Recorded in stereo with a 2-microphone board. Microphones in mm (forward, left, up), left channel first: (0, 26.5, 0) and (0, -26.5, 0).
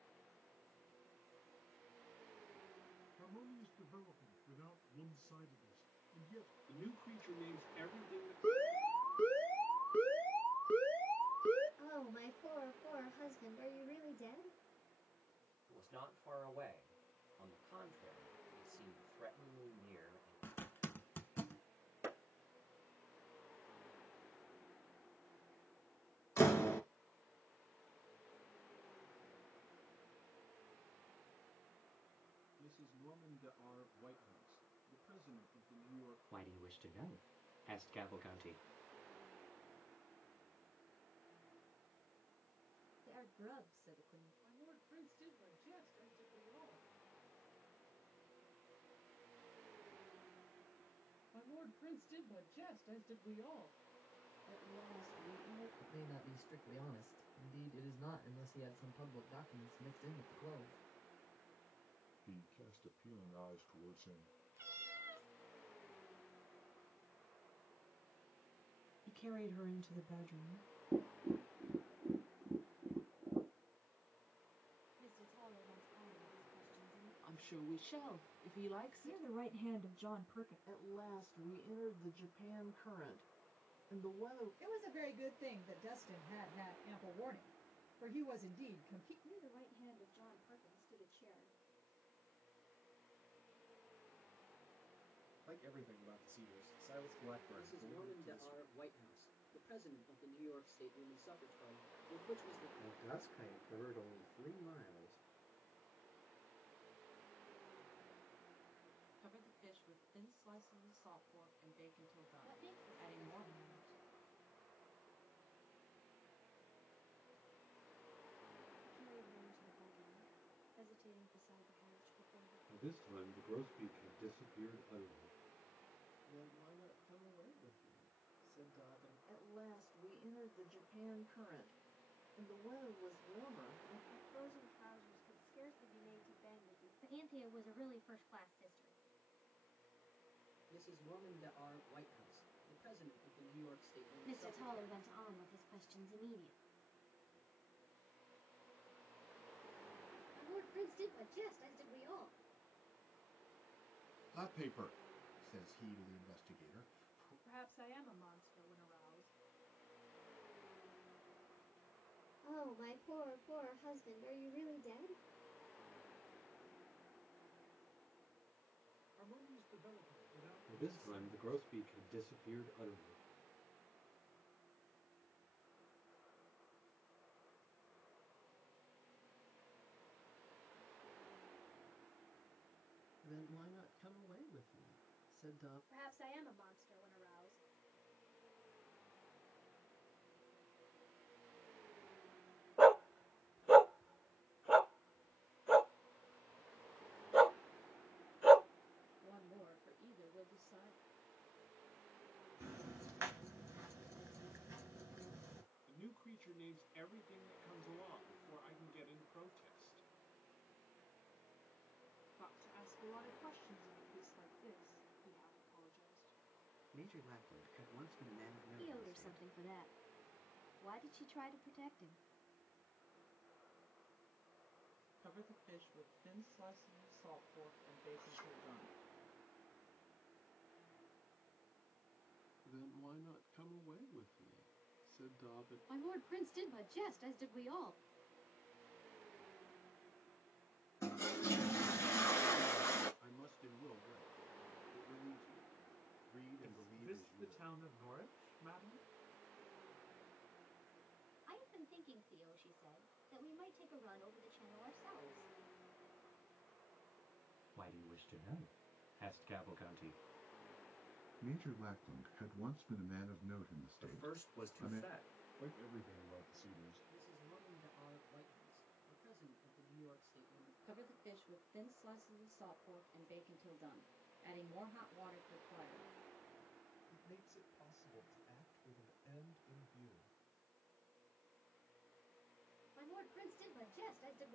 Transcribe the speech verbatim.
Harmonious development without one-sidedness, and yet the new creature names everything that... Oh, my poor, poor husband, are you really dead? It was not far away. On the contrary, it seemed threateningly near. This is Norman de R. Whitehouse, the president of the New York... Why do you wish to know? Asked Cavalcanti. They are grubs, said the queen. My lord Prince did my jest, and took me all. My lord Prince did my jest, as did we all. At last, we it may not be strictly honest. Indeed, it is not, unless he had some public documents mixed in with the clove. He cast appealing eyes towards him. He carried her into the bedroom. Mister Toller wants all of these questions in. I'm sure we shall, if he likes it. You're the right hand of John Perkins. At last we entered the Japan Current, and the weather... It was a very good thing that Dustin had had ample warning, for he was indeed compete... You're the right hand of John Perkins to the chair. Like everything about the Cedars, Silas Blackburn... This is Norman de R. Whitehouse, the president of the New York State Women's Suffrage Party, with which Mister At dusk, I had covered only three miles. Cover the fish with thin slices of salt pork and bake until done, adding more mayonnaise. He carried her into the bedroom, hesitating beside the couch before her. By this time, the grosbeak had disappeared utterly. Then why not come away with me? Said Dobbin. At last we entered the Japan Current, and the weather was warmer, and my frozen trousers could scarcely be made to bend as these. But Anthea was a really first-class sister. Missus Norman de R. Whitehouse, the president of the New York State Women's Suffrage Party. Mister Toller went on with his questions immediately. My Lord Prince did my jest, as did we all. That paper, says he to the investigator. Perhaps I am a monster when aroused. Oh, my poor, poor husband, are you really dead? Harmonious development without... By this time, the grosbeak had disappeared utterly. Then why not come away with me? Said Dob. Perhaps I am a monster when aroused. One more for either will decide. The new creature names everything that comes along before I can get in protest. Got to ask a lot of questions in a case like this, he half apologized. Major Lackland had once been a man of note. He owed her something for that. Why did she try to protect him? Cover the fish with thin slices of salt pork and bake until done. Then why not come away with me? Said Dobbin. My Lord Prince did but jest, as did we all. I must and will write. It relieves me. Read and believe as you will. Is this the town of Norwich, madam? I have been thinking, Theo, she said, that we might take a run over the channel ourselves. Why do you wish to know? Asked Cavalcanti. Major Lackland had once been a man of note in the state. The first was too fat. Like everything about the Cedars. Missus Norman de R. Whitehouse, the president of the New York State Women's... Cover the fish with thin slices of salt pork and bake until done, adding more hot water if required. It makes it possible to act with an end in view. My Lord Prince did but jest, as did we...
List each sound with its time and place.
3.2 s a man speaking: 15° left (ahead or behind), 1.9 m
6.7 s a man speaking: 40° left (ahead or behind), 2.0 m
8.4 s an alarm: 30° left (ahead or behind), 1.0 m
11.8 s a woman speaking: 60° left (ahead or behind), 2 m
15.7 s a man speaking: 25° right (ahead or behind), 2.5 m
20.4 s a zipper: 40° left (ahead or behind), 0.8 m
22.0 s a clap: 55° right (ahead or behind), 2 m
26.4 s a door slam: 60° left (ahead or behind), 1.4 m
32.6 s a man speaking: 20° right (ahead or behind), 1.6 m
36.3 s a man speaking: 10° left (ahead or behind), 1.0 m
43.1 s a woman speaking: 55° right (ahead or behind), 2.5 m
44.4 s a woman speaking: 35° right (ahead or behind), 3 m
51.3 s a woman speaking: 45° left (ahead or behind), 2.5 m
54.5 s a woman speaking: 50° right (ahead or behind), 2.5 m
55.8 s a man speaking: 60° left (ahead or behind), 3 m
62.3 s a man speaking: 25° left (ahead or behind), 1.9 m
64.6 s a cat meowing: 60° right (ahead or behind), 0.9 m
69.1 s a woman speaking: 15° left (ahead or behind), 1.3 m
70.9 s tapping: 25° right (ahead or behind), 1.0 m
75.0 s a woman speaking: 35° right (ahead or behind), 3.5 m
77.2 s a woman speaking: 25° left (ahead or behind), 1.3 m
79.0 s a woman speaking: centre (ahead or behind), 1.4 m
80.7 s a woman speaking: 30° left (ahead or behind), 1.3 m
84.6 s a woman speaking: 60° right (ahead or behind), 2.5 m
89.2 s a woman speaking: 50° left (ahead or behind), 2 m
95.5 s a man speaking: 40° right (ahead or behind), 2.5 m
97.5 s a man speaking: 55° left (ahead or behind), 2.5 m
102.8 s a man speaking: 50° left (ahead or behind), 1.8 m
109.2 s a woman speaking: 15° right (ahead or behind), 1.5 m
112.4 s a woman speaking: 30° right (ahead or behind), 3 m
118.8 s a woman speaking: 30° right (ahead or behind), 2.5 m
122.7 s a man speaking: 20° right (ahead or behind), 1.3 m
126.2 s a woman speaking: 55° right (ahead or behind), 3 m
129.3 s a woman speaking: 15° right (ahead or behind), 1.7 m
134.1 s a woman speaking: 30° left (ahead or behind), 1.9 m
137.0 s a woman speaking: 10° left (ahead or behind), 1.5 m
140.7 s a man speaking: 55° left (ahead or behind), 2.5 m
144.2 s a woman speaking: 5° right (ahead or behind), 1.0 m
150.3 s a woman speaking: 35° right (ahead or behind), 3 m
154.3 s a man speaking: 10° left (ahead or behind), 1.4 m
157.4 s a woman speaking: 35° left (ahead or behind), 1.9 m
162.4 s a woman speaking: 55° left (ahead or behind), 2.5 m
169.2 s a man speaking: 35° right (ahead or behind), 3 m
170.7 s a man speaking: centre (ahead or behind), 1.1 m
183.2 s a woman speaking: 10° left (ahead or behind), 1.1 m
185.9 s a woman speaking: 25° right (ahead or behind), 2.5 m
192.8 s a dog barking: 10° right (ahead or behind), 0.5 m
199.2 s a woman speaking: 60° right (ahead or behind), 3 m
202.6 s ticking: 55° right (ahead or behind), 2 m
205.9 s a man speaking: 20° left (ahead or behind), 1.3 m
212.4 s a woman speaking: 45° left (ahead or behind), 1.4 m
216.9 s a man speaking: 10° right (ahead or behind), 1.3 m
218.8 s a woman speaking: 20° left (ahead or behind), 1.1 m
225.2 s a woman speaking: 45° right (ahead or behind), 2 m
228.2 s a clink: 45° right (ahead or behind), 3 m
232.7 s a woman speaking: 25° left (ahead or behind), 1.1 m
235.9 s a woman speaking: 10° left (ahead or behind), 1.0 m
241.0 s a toilet flushing: 60° left (ahead or behind), 1.0 m
243.2 s a man speaking: 20° left (ahead or behind), 1.2 m
246.6 s a man speaking: 20° right (ahead or behind), 1.4 m
251.5 s a woman speaking: 30° right (ahead or behind), 1.2 m
257.8 s a man speaking: 45° right (ahead or behind), 1.3 m
261.4 s a man speaking: 25° right (ahead or behind), 1.4 m
264.0 s a man speaking: 45° left (ahead or behind), 1.7 m
265.6 s a man speaking: 5° right (ahead or behind), 2 m
267.1 s a man speaking: 45° right (ahead or behind), 3 m
270.8 s a woman speaking: 60° right (ahead or behind), 3 m
277.1 s a man speaking: 65° left (ahead or behind), 3 m
283.0 s a woman speaking: 40° left (ahead or behind), 2.0 m